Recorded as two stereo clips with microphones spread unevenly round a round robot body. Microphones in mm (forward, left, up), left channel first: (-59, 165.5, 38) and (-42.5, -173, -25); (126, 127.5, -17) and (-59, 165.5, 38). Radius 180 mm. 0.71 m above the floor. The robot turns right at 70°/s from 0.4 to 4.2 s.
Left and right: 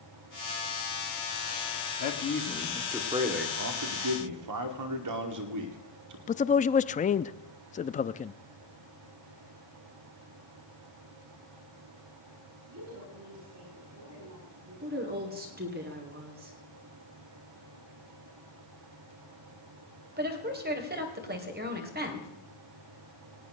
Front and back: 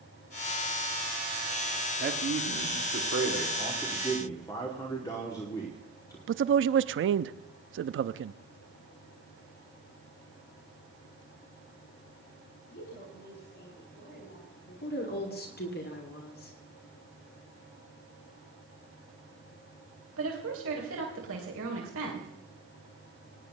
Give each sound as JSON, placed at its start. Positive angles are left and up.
{"t": 2.0, "sound": "a man speaking", "azimuth_deg": 125, "distance_m": 2.0}
{"t": 6.3, "sound": "a man speaking", "azimuth_deg": 165, "distance_m": 0.6}
{"t": 12.7, "sound": "a woman speaking", "azimuth_deg": -40, "distance_m": 9.5}
{"t": 14.8, "sound": "a woman speaking", "azimuth_deg": -30, "distance_m": 2.5}
{"t": 20.2, "sound": "a woman speaking", "azimuth_deg": -145, "distance_m": 3.0}